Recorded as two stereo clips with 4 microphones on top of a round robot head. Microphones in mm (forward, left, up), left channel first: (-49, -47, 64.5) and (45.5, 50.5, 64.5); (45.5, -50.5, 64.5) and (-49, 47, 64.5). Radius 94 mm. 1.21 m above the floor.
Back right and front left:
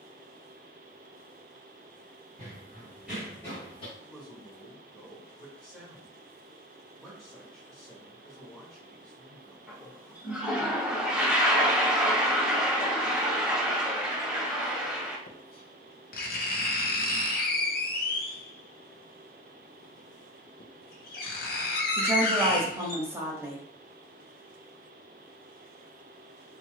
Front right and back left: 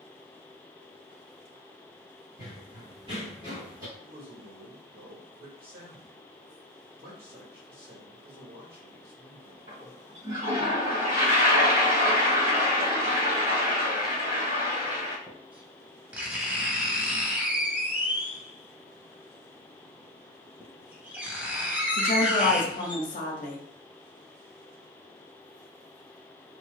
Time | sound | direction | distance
2.4 | running footsteps | 80° left | 1.4 m
4.0 | a man speaking | 140° left | 1.5 m
9.7 | a toilet flushing | 125° left | 1.7 m
15.3 | writing | 145° right | 0.7 m
22.0 | a woman speaking | 25° right | 0.9 m